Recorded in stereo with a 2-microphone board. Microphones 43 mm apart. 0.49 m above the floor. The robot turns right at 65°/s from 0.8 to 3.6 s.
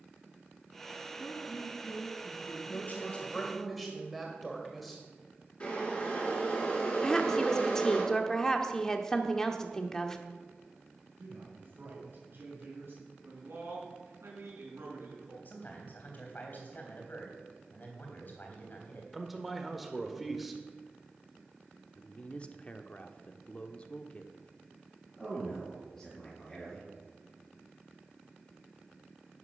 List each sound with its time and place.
1.2 s a woman speaking: 55° left, 4 m; by 3.7 s 150° right, 4 m
2.7 s a woman speaking: 120° left, 1.7 m; by 5.0 s straight behind, 1.7 m
5.6 s boiling: 25° left (ahead or behind), 6.5 m
7.0 s a woman speaking: 15° left (ahead or behind), 1.1 m
11.2 s a man speaking: 55° right (ahead or behind), 5.5 m
13.2 s a man speaking: 75° right (ahead or behind), 4.5 m
15.4 s a man speaking: 45° left (ahead or behind), 3 m
19.1 s a man speaking: centre (ahead or behind), 1.6 m
21.9 s a woman speaking: 30° left (ahead or behind), 0.9 m
25.2 s a man speaking: 15° left (ahead or behind), 6 m